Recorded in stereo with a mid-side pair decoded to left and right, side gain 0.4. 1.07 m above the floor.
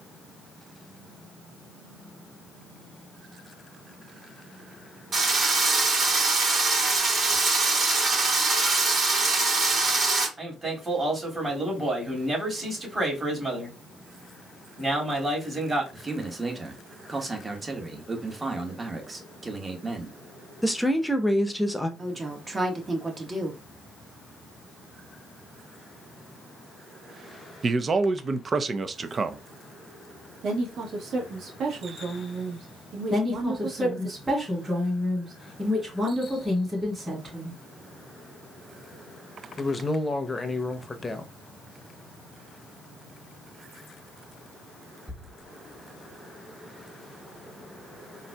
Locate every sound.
5.1 s a drill: 50° right, 2.5 m
10.4 s a man speaking: 30° right, 2.5 m
15.9 s a man speaking: 30° right, 1.2 m
20.6 s a woman speaking: straight ahead, 0.8 m
22.0 s a woman speaking: 35° right, 1.1 m
27.6 s a man speaking: 40° right, 0.5 m
30.4 s a woman speaking: 70° right, 1.4 m
33.1 s a woman speaking: 25° right, 2.5 m
39.6 s a man speaking: 25° left, 0.8 m
45.1 s a thud: 10° right, 1.2 m